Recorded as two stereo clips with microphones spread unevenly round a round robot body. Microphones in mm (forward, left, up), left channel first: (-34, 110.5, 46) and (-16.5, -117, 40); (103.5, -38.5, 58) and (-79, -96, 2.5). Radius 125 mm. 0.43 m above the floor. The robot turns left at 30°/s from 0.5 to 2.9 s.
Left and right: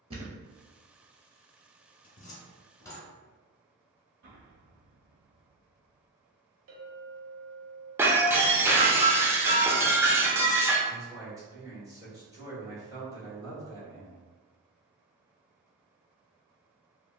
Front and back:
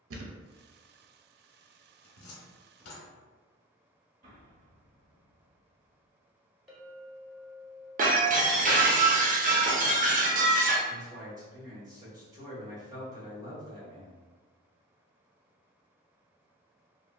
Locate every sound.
0.1 s a thud: 150° right, 0.6 m
2.0 s a cupboard door: 40° left, 0.6 m; by 3.1 s 15° left, 0.6 m
4.2 s an explosion: 130° right, 1.7 m
6.7 s a clink: 75° right, 1.2 m
8.0 s breaking glass: 165° right, 0.5 m
10.9 s a man speaking: 150° right, 1.4 m